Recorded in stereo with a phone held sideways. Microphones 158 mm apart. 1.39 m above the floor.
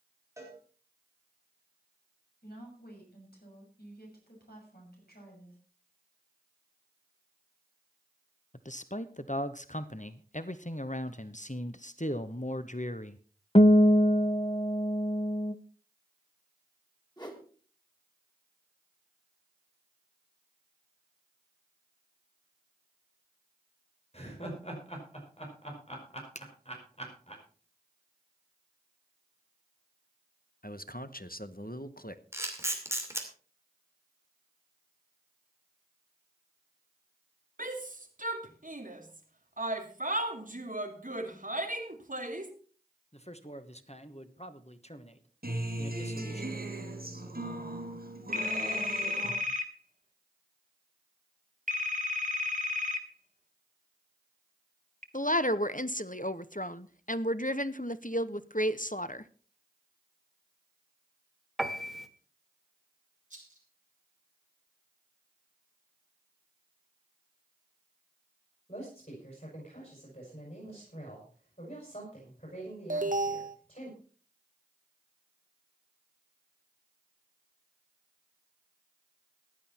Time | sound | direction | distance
0.4 | a cowbell | 20° right (ahead or behind) | 4.5 m
2.4 | a woman speaking | 80° left | 6.5 m
8.5 | a man speaking | 50° left (ahead or behind) | 0.7 m
13.6 | a guitar | 40° left (ahead or behind) | 0.6 m
17.2 | a whoosh | 25° left (ahead or behind) | 2 m
24.1 | laughter | 40° left (ahead or behind) | 5 m
26.4 | a finger snap | 45° left (ahead or behind) | 1.0 m
30.6 | a man speaking | 65° left (ahead or behind) | 0.9 m
32.3 | a camera shutter | 15° right (ahead or behind) | 2.5 m
37.6 | a shout | 60° right (ahead or behind) | 2.5 m
43.1 | a man speaking | 45° left (ahead or behind) | 1.2 m
45.4 | a guitar | 75° right (ahead or behind) | 3.5 m
48.3 | a phone ringing | 50° right (ahead or behind) | 1.5 m
55.1 | a woman speaking | 55° left (ahead or behind) | 0.8 m
61.6 | a piano | centre (ahead or behind) | 1.1 m
63.3 | a rattle | 50° right (ahead or behind) | 4.5 m
68.7 | a man speaking | 60° left (ahead or behind) | 6.5 m
72.9 | an alarm | 55° right (ahead or behind) | 0.9 m